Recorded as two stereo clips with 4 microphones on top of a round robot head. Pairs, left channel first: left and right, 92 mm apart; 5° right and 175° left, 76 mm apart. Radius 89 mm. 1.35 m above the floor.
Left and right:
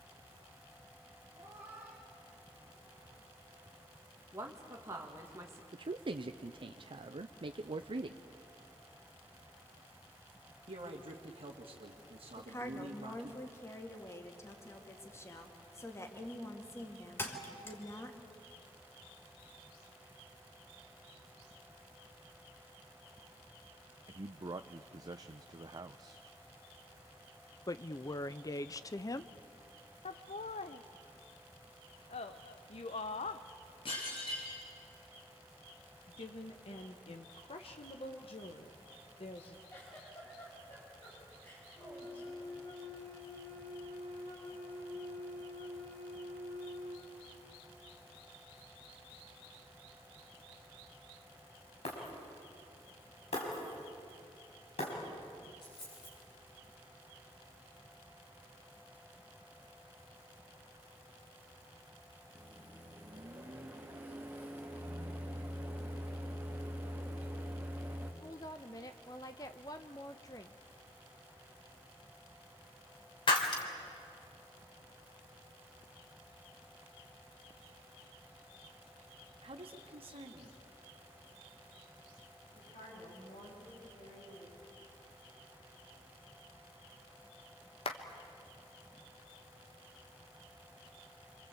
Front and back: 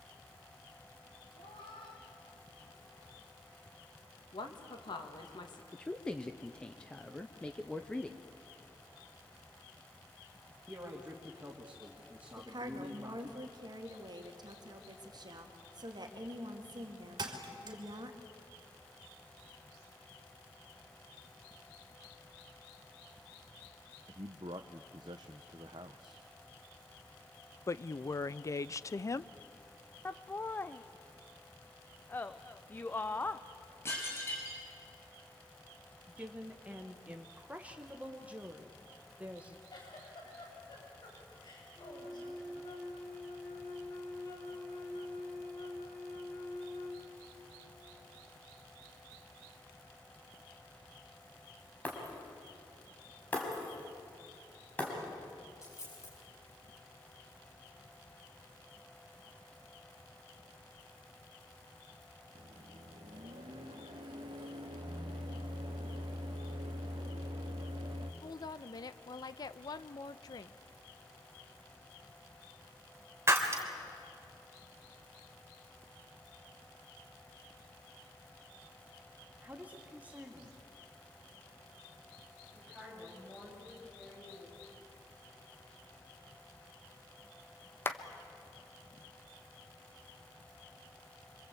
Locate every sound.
1.4 s a cat meowing: 20° right, 3.5 m; by 3.2 s 25° right, 5 m
4.3 s a woman speaking: 30° right, 2.5 m
5.7 s a man speaking: 80° right, 0.7 m
10.7 s a man speaking: 115° right, 2.0 m
12.4 s a woman speaking: 150° left, 2.5 m
17.2 s a thud: 155° left, 3 m
24.1 s a man speaking: 140° right, 0.6 m
27.7 s a woman speaking: 40° left, 0.7 m
30.1 s laughter: 60° left, 0.6 m
33.9 s dishes clattering: 50° left, 5.5 m
36.1 s a woman speaking: 105° left, 1.3 m
39.7 s a giggle: 15° left, 6.5 m
41.8 s a flute: 35° left, 5 m
51.9 s breaking glass: 65° left, 5 m
55.6 s a dropped coin: 40° left, 7 m
62.4 s a microwave: 160° right, 2 m
68.2 s a woman speaking: 30° left, 0.8 m
73.3 s breaking glass: 120° left, 3 m
79.4 s a man speaking: 110° right, 2.5 m
82.5 s a woman speaking: 60° left, 8.5 m
87.8 s a clap: 55° left, 1.2 m